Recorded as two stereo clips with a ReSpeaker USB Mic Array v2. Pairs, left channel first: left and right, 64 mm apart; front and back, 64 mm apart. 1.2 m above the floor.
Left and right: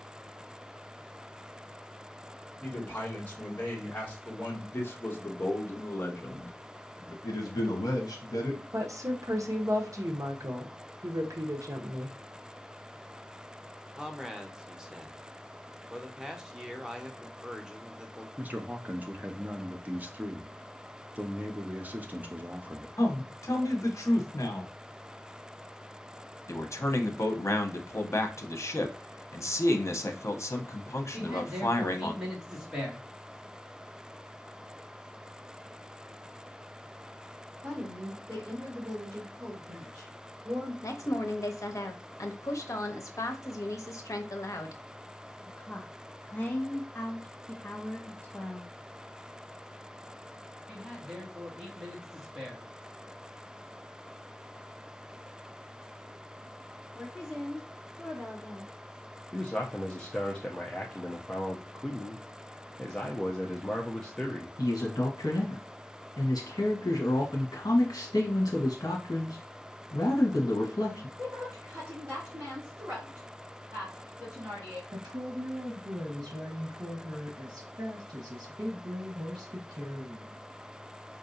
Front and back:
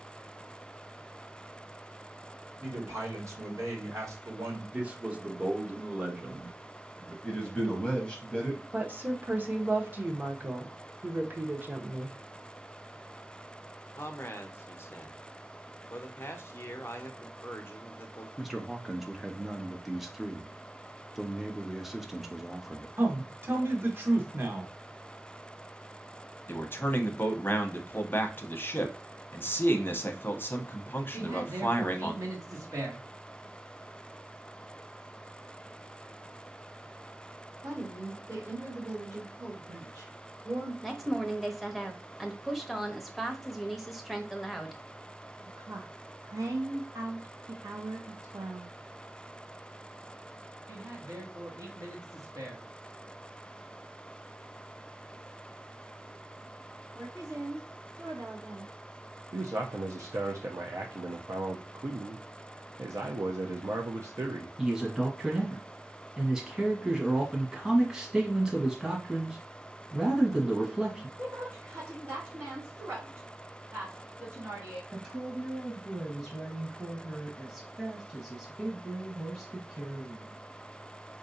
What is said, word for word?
Even pilots, when they asked for one, this was the golden legend. It has been alleged that it... But Sir Percy loved you, Michael, he repeated gently. Comrades, he said, for the past year I have been urging that... Mister Hawkins would have none with these three, though neighborly assistance was offered. Oh, tell me the truth now. They were turning the boat round to pull back to the ship, and seeing this I felt some compunction about firing... Eight minutes to spare. Finally, they entered the village of Coldbridge. Next morning they set out, and pushed on as fast as Eunice's strength allowed. The clock rang out the hour of twelve. We had therefore eight minutes to spare. Work is in. Doorbell again. He was often as astonished at my acumen in following conclusions as I was at his marvelous theory. He is a doctrinaire, and his characters are often comic statements of his doctrines rather than the reflection. Without cutting that man's throat, asked the Thénardier. A twelve-year-old boy was riding toward her as fast as his big gray horse could carry him.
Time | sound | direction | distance
2.6 | a man speaking | 150° left | 1.6 m
4.7 | a man speaking | 125° left | 0.8 m
7.2 | a man speaking | 95° left | 0.8 m
8.7 | a woman speaking | 120° right | 0.7 m
14.0 | a man speaking | 15° right | 0.6 m
18.4 | a man speaking | 95° right | 0.6 m
23.0 | a man speaking | 130° left | 0.9 m
26.5 | a man speaking | 55° left | 0.7 m
31.1 | a man speaking | 165° right | 1.7 m
37.6 | a woman speaking | 150° right | 2.5 m
40.8 | a woman speaking | 95° left | 0.8 m
45.5 | a woman speaking | 155° left | 0.6 m
50.7 | a man speaking | 170° right | 1.4 m
57.0 | a woman speaking | 165° right | 1.8 m
59.3 | a man speaking | 165° left | 0.5 m
64.6 | a man speaking | 100° left | 1.1 m
71.2 | a woman speaking | 125° right | 2.5 m
74.9 | a woman speaking | 105° right | 1.0 m